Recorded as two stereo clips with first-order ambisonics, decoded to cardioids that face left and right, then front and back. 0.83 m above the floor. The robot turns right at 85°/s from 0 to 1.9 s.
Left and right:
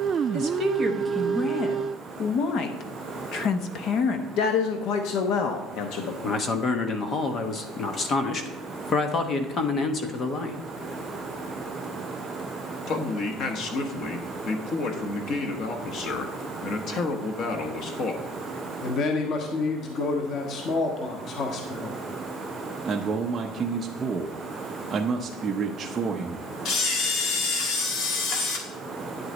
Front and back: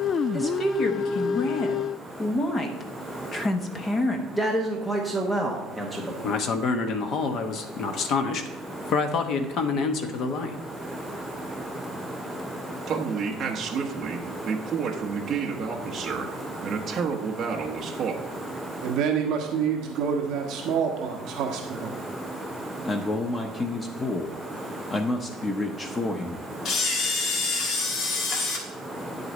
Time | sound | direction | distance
0.3 | a woman speaking | 75° right | 0.9 m
4.4 | a man speaking | 80° left | 0.8 m
6.2 | a man speaking | 30° left | 0.9 m
12.9 | a man speaking | 120° left | 1.3 m
18.8 | a man speaking | 140° left | 1.2 m
22.9 | a man speaking | 50° right | 0.6 m
26.6 | a camera shutter | 45° left | 1.6 m